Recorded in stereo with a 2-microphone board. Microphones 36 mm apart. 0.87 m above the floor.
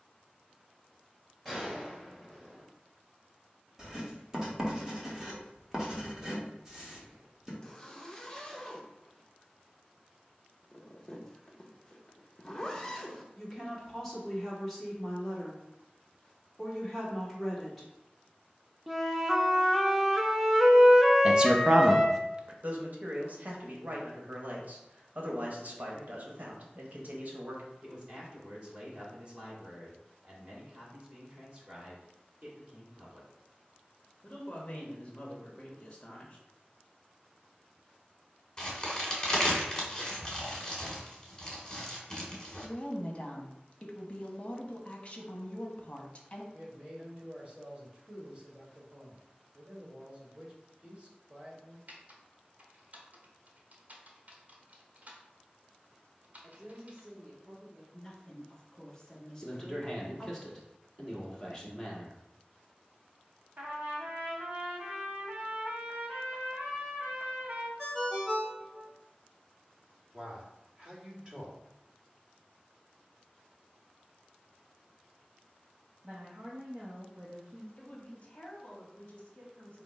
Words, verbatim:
You cannot possibly have received my letter, for you have not read it. That's your problem. Those materials have to be right under her legs. Otherwise, the spider does without and continues her work. It was afterwards laid up in his library, and many copies being transcribed, it became public. Little Gauvain and his mother were greatly astonished. Well, Madame, it will be a laudable action on your part, and we have made unto ourselves a truce at Acropole, within the walls of which peace quietly. A Jersey city accorded with nothing, of course, said Miss. She lifted her hand and kissed it in the old-fashioned manner. Why, how you talk? But I hardly know whether he... It would be terrible if we just skipped from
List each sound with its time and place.
1.4 s a gunshot: centre (ahead or behind), 1.9 m
3.8 s writing: 15° right (ahead or behind), 1.2 m
7.6 s a zipper: 15° left (ahead or behind), 0.8 m
13.4 s a woman speaking: 5° left (ahead or behind), 1.5 m
18.9 s a flute: 5° right (ahead or behind), 0.5 m
21.2 s a man speaking: 20° right (ahead or behind), 0.7 m
22.6 s a man speaking: 50° right (ahead or behind), 1.1 m
27.8 s a man speaking: 25° right (ahead or behind), 2 m
34.2 s a man speaking: 30° left (ahead or behind), 1.1 m
38.6 s a crack: 15° left (ahead or behind), 1.4 m
42.6 s a woman speaking: 35° left (ahead or behind), 1.0 m
46.5 s a man speaking: 30° right (ahead or behind), 1.6 m
51.9 s typing on a keyboard: 50° right (ahead or behind), 1.0 m
56.4 s a woman speaking: 15° right (ahead or behind), 1.8 m
57.9 s a woman speaking: 15° left (ahead or behind), 1.7 m
59.4 s a man speaking: 10° left (ahead or behind), 1.5 m
63.6 s a trumpet: 50° right (ahead or behind), 1.3 m
67.8 s a ringtone: 5° right (ahead or behind), 1.4 m
70.1 s a man speaking: 25° right (ahead or behind), 1.6 m
76.0 s a woman speaking: 30° right (ahead or behind), 0.8 m
77.8 s a woman speaking: 35° left (ahead or behind), 1.3 m